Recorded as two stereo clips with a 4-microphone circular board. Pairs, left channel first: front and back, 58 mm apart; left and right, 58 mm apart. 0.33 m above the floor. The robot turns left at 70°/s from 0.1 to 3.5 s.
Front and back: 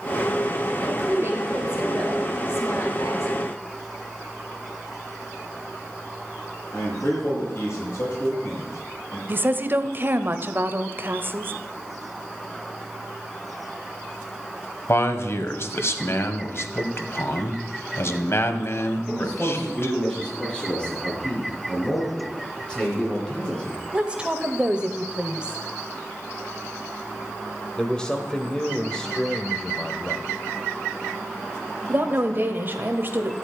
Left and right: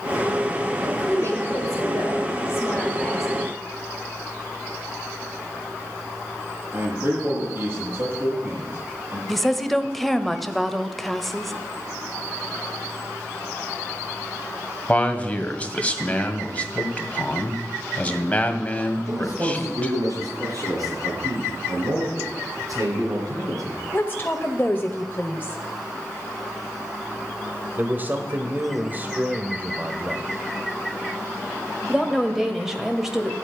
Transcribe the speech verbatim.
I am grateful that he is in such good hands. He says he don't care much about old castles. Five years this man was looked upon as a madman or a cheat. Let's talk of those, if you please. There was something new and strange about life. Without knowing Danish, I understood it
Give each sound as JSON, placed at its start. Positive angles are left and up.
{"t": 0.8, "sound": "a woman speaking", "azimuth_deg": 165, "distance_m": 6.0}
{"t": 6.7, "sound": "a man speaking", "azimuth_deg": -45, "distance_m": 8.5}
{"t": 9.3, "sound": "a woman speaking", "azimuth_deg": 175, "distance_m": 1.2}
{"t": 14.9, "sound": "a man speaking", "azimuth_deg": 25, "distance_m": 2.0}
{"t": 19.1, "sound": "a man speaking", "azimuth_deg": -75, "distance_m": 7.0}
{"t": 23.9, "sound": "a woman speaking", "azimuth_deg": 120, "distance_m": 1.0}
{"t": 27.8, "sound": "a man speaking", "azimuth_deg": -65, "distance_m": 1.4}
{"t": 31.9, "sound": "a woman speaking", "azimuth_deg": -170, "distance_m": 1.4}